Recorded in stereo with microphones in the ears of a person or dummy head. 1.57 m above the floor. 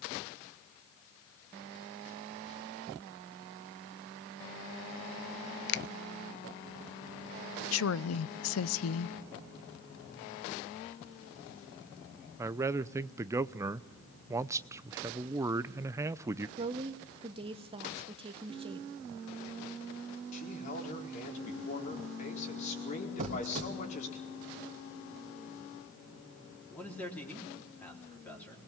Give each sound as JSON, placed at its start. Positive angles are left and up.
{"t": 5.7, "sound": "a finger snap", "side_deg": 65, "distance_m": 0.7}
{"t": 7.7, "sound": "a woman speaking", "side_deg": 85, "distance_m": 0.8}
{"t": 12.4, "sound": "a man speaking", "side_deg": -20, "distance_m": 0.6}
{"t": 16.6, "sound": "a woman speaking", "side_deg": -30, "distance_m": 1.3}
{"t": 20.3, "sound": "a man speaking", "side_deg": 45, "distance_m": 4.5}
{"t": 23.2, "sound": "a squeak", "side_deg": -40, "distance_m": 2.5}
{"t": 26.7, "sound": "a man speaking", "side_deg": 10, "distance_m": 3.5}